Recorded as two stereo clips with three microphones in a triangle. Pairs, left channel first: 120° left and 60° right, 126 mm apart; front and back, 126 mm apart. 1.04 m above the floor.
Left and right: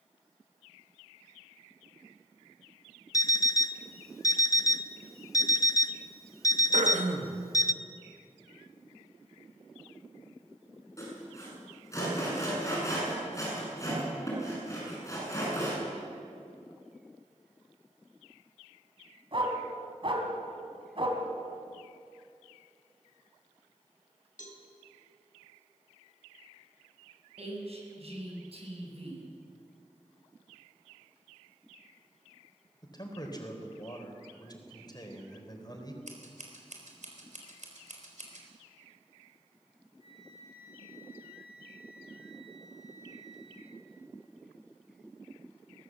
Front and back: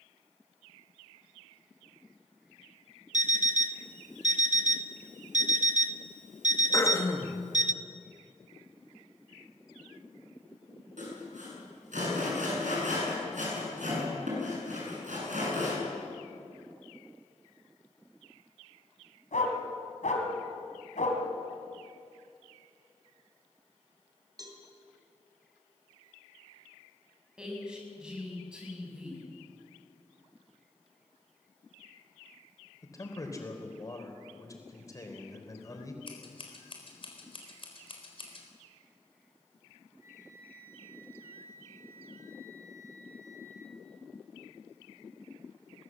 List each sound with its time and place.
3.1 s an alarm clock: 175° right, 0.7 m
6.7 s throat clearing: 65° right, 1.9 m
11.0 s sawing: 175° right, 7.5 m
19.3 s a dog barking: 15° right, 3.5 m
24.4 s a cowbell: 120° left, 3 m
27.4 s a woman speaking: 95° right, 7 m
32.8 s a man speaking: 65° left, 4 m
36.1 s scissors: 45° right, 4 m
40.0 s a flute: 115° right, 8 m